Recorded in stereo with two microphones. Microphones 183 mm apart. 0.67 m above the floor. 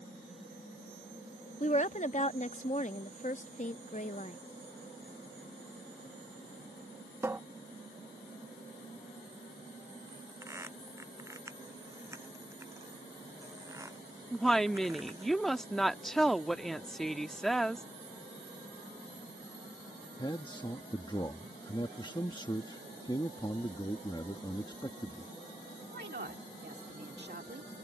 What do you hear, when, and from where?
1.6 s a woman speaking: 40° left (ahead or behind)
7.2 s a cupboard door: 10° right (ahead or behind)
10.1 s a squeak: 15° right (ahead or behind)
14.3 s a woman speaking: centre (ahead or behind)
20.2 s a man speaking: 20° left (ahead or behind)
25.9 s a woman speaking: 60° right (ahead or behind)